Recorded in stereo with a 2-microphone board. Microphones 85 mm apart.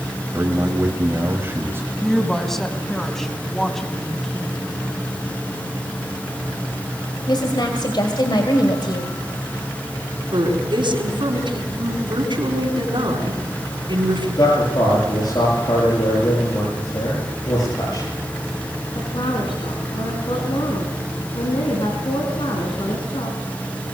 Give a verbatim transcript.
During night waking hours, she was nearby sat Parrish, watching in between. Missus Mack suggested my bringing it to you. For this affirmative virtually denied. In response, Doctor Fogg, the soft part of their living woman's hair, was touched. The flowers are a foot long, and they have four flowers on its top.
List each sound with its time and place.
0.3 s a man speaking: 30° right (ahead or behind), 2 m
2.0 s a woman speaking: 5° left (ahead or behind), 2.5 m
7.3 s a woman speaking: 60° left (ahead or behind), 2.5 m
10.3 s a woman speaking: 70° right (ahead or behind), 5 m
14.4 s a man speaking: 60° left (ahead or behind), 9.5 m
18.9 s a woman speaking: 75° left (ahead or behind), 3.5 m